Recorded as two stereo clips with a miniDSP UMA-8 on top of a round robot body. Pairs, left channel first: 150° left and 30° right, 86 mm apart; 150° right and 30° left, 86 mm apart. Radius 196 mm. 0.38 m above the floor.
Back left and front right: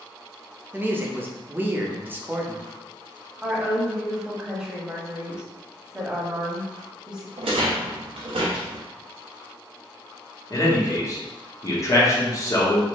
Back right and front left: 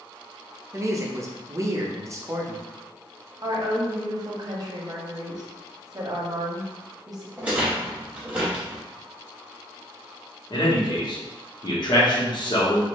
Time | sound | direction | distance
0.7 | a woman speaking | 20° left | 0.8 m
3.4 | a woman speaking | 50° left | 1.1 m
7.4 | a rattle | 45° right | 0.5 m
10.5 | a man speaking | 165° right | 1.2 m